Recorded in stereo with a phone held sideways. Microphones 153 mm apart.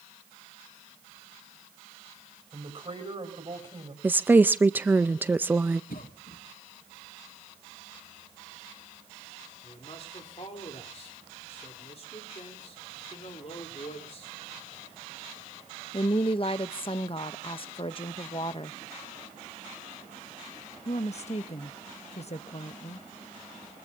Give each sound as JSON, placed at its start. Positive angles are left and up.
{"t": 2.5, "sound": "a woman speaking", "side_deg": -40, "distance_m": 4.0}
{"t": 4.0, "sound": "a woman speaking", "side_deg": -10, "distance_m": 0.5}
{"t": 5.9, "sound": "a cough", "side_deg": 85, "distance_m": 1.6}
{"t": 9.6, "sound": "a man speaking", "side_deg": 45, "distance_m": 3.0}
{"t": 15.9, "sound": "a woman speaking", "side_deg": 40, "distance_m": 0.7}
{"t": 20.9, "sound": "a woman speaking", "side_deg": 50, "distance_m": 0.8}